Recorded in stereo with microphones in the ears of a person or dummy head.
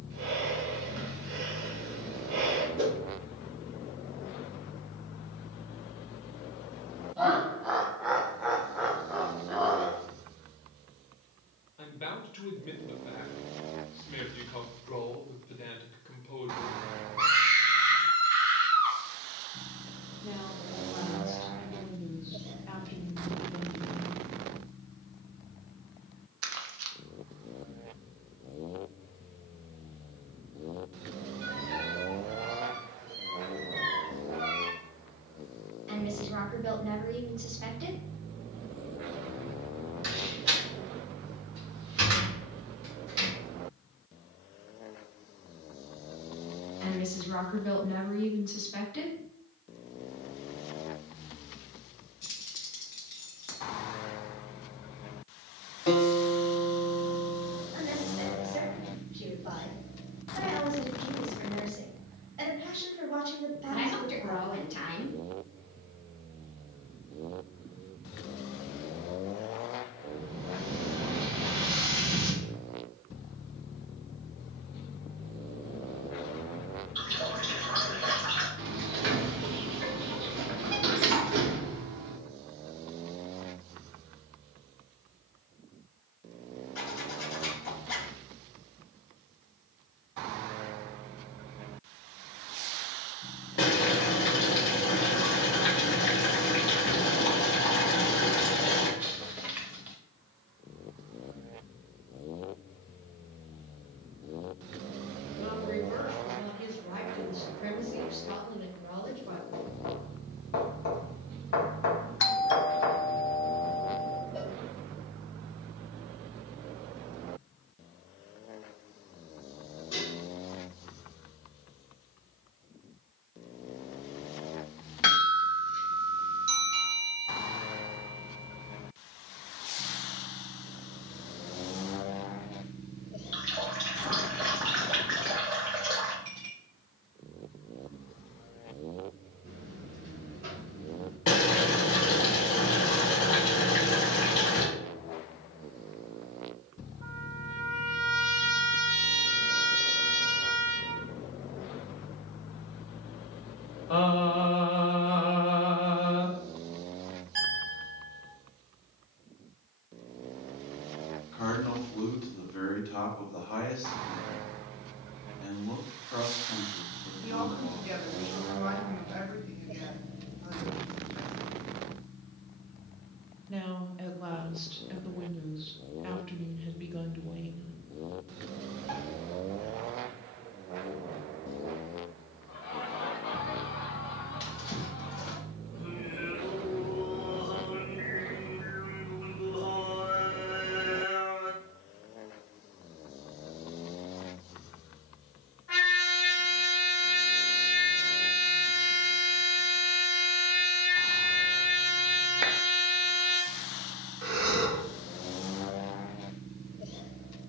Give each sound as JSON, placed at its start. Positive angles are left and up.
{"t": 0.1, "sound": "breathing", "side_deg": -70, "distance_m": 0.8}
{"t": 2.8, "sound": "a whoosh", "side_deg": -55, "distance_m": 1.4}
{"t": 7.2, "sound": "laughter", "side_deg": 0, "distance_m": 0.7}
{"t": 11.8, "sound": "a man speaking", "side_deg": 40, "distance_m": 1.2}
{"t": 17.2, "sound": "a scream", "side_deg": -20, "distance_m": 0.9}
{"t": 20.2, "sound": "a woman speaking", "side_deg": 10, "distance_m": 0.6}
{"t": 26.4, "sound": "crumpling", "side_deg": -70, "distance_m": 0.5}
{"t": 31.4, "sound": "a violin", "side_deg": -65, "distance_m": 0.9}
{"t": 35.9, "sound": "a woman speaking", "side_deg": -55, "distance_m": 2.0}
{"t": 40.0, "sound": "a door slam", "side_deg": -60, "distance_m": 1.6}
{"t": 46.8, "sound": "a woman speaking", "side_deg": 65, "distance_m": 1.8}
{"t": 52.2, "sound": "keys jangling", "side_deg": 65, "distance_m": 0.9}
{"t": 55.9, "sound": "a guitar", "side_deg": 50, "distance_m": 1.8}
{"t": 57.7, "sound": "a woman speaking", "side_deg": -35, "distance_m": 1.8}
{"t": 63.7, "sound": "a woman speaking", "side_deg": 35, "distance_m": 1.4}
{"t": 70.1, "sound": "an explosion", "side_deg": -15, "distance_m": 0.5}
{"t": 77.0, "sound": "a running tap", "side_deg": -35, "distance_m": 1.8}
{"t": 78.6, "sound": "a sliding door", "side_deg": -60, "distance_m": 0.5}
{"t": 86.8, "sound": "a zipper", "side_deg": 80, "distance_m": 1.7}
{"t": 93.6, "sound": "boiling", "side_deg": 70, "distance_m": 1.3}
{"t": 99.0, "sound": "an explosion", "side_deg": -10, "distance_m": 0.7}
{"t": 105.4, "sound": "a woman speaking", "side_deg": -45, "distance_m": 2.0}
{"t": 109.5, "sound": "knocking", "side_deg": 55, "distance_m": 1.1}
{"t": 112.2, "sound": "a doorbell", "side_deg": 55, "distance_m": 0.6}
{"t": 114.3, "sound": "a cowbell", "side_deg": 5, "distance_m": 0.6}
{"t": 119.9, "sound": "dishes clattering", "side_deg": 35, "distance_m": 1.8}
{"t": 125.0, "sound": "a chime", "side_deg": 55, "distance_m": 1.4}
{"t": 126.5, "sound": "a bell", "side_deg": -70, "distance_m": 1.3}
{"t": 133.3, "sound": "a running tap", "side_deg": -10, "distance_m": 1.2}
{"t": 136.2, "sound": "a clink", "side_deg": -30, "distance_m": 2.0}
{"t": 139.4, "sound": "a buzzer", "side_deg": -55, "distance_m": 1.8}
{"t": 141.3, "sound": "boiling", "side_deg": 40, "distance_m": 1.7}
{"t": 147.0, "sound": "a trumpet", "side_deg": -40, "distance_m": 2.0}
{"t": 153.9, "sound": "singing", "side_deg": 65, "distance_m": 1.1}
{"t": 157.3, "sound": "a clink", "side_deg": -50, "distance_m": 1.5}
{"t": 161.3, "sound": "a man speaking", "side_deg": 75, "distance_m": 1.5}
{"t": 167.1, "sound": "a woman speaking", "side_deg": -45, "distance_m": 1.7}
{"t": 173.5, "sound": "a woman speaking", "side_deg": -5, "distance_m": 0.7}
{"t": 178.9, "sound": "a pop", "side_deg": -65, "distance_m": 1.4}
{"t": 182.5, "sound": "laughter", "side_deg": 55, "distance_m": 0.6}
{"t": 184.4, "sound": "a drawer", "side_deg": 25, "distance_m": 1.3}
{"t": 185.7, "sound": "singing", "side_deg": 75, "distance_m": 1.1}
{"t": 195.7, "sound": "a trumpet", "side_deg": 80, "distance_m": 1.4}
{"t": 202.4, "sound": "a clap", "side_deg": -50, "distance_m": 0.6}
{"t": 204.2, "sound": "breathing", "side_deg": -55, "distance_m": 1.3}